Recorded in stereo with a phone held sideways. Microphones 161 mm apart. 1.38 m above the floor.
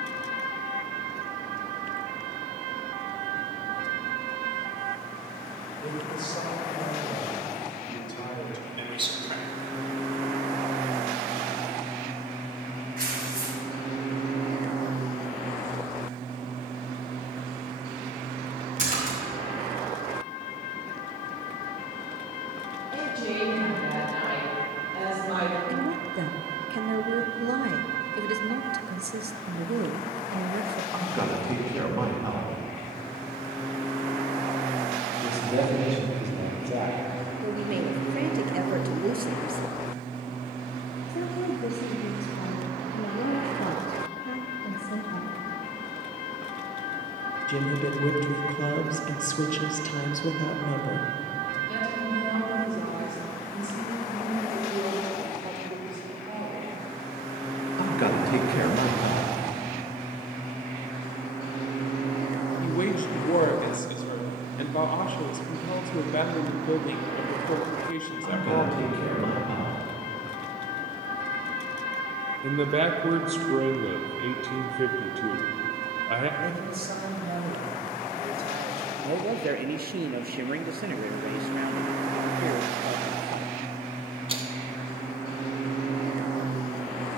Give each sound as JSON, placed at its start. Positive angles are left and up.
{"t": 5.8, "sound": "a man speaking", "side_deg": 30, "distance_m": 2.0}
{"t": 8.8, "sound": "a man speaking", "side_deg": -30, "distance_m": 1.4}
{"t": 13.0, "sound": "tearing paper", "side_deg": -65, "distance_m": 2.5}
{"t": 18.8, "sound": "a splash", "side_deg": -50, "distance_m": 3.5}
{"t": 22.9, "sound": "a woman speaking", "side_deg": -30, "distance_m": 2.5}
{"t": 25.7, "sound": "a woman speaking", "side_deg": -80, "distance_m": 0.5}
{"t": 30.9, "sound": "a man speaking", "side_deg": -20, "distance_m": 1.8}
{"t": 35.2, "sound": "a man speaking", "side_deg": -40, "distance_m": 2.0}
{"t": 37.4, "sound": "a woman speaking", "side_deg": -65, "distance_m": 0.8}
{"t": 41.1, "sound": "a woman speaking", "side_deg": 75, "distance_m": 0.6}
{"t": 47.5, "sound": "a woman speaking", "side_deg": 50, "distance_m": 0.9}
{"t": 51.7, "sound": "a woman speaking", "side_deg": -55, "distance_m": 3.0}
{"t": 57.8, "sound": "a man speaking", "side_deg": 85, "distance_m": 1.0}
{"t": 62.6, "sound": "a woman speaking", "side_deg": 55, "distance_m": 0.7}
{"t": 68.2, "sound": "a man speaking", "side_deg": -40, "distance_m": 2.5}
{"t": 72.4, "sound": "a man speaking", "side_deg": -40, "distance_m": 0.6}
{"t": 76.4, "sound": "a man speaking", "side_deg": -70, "distance_m": 1.3}
{"t": 79.0, "sound": "a man speaking", "side_deg": -70, "distance_m": 0.5}
{"t": 84.3, "sound": "a man speaking", "side_deg": -35, "distance_m": 1.4}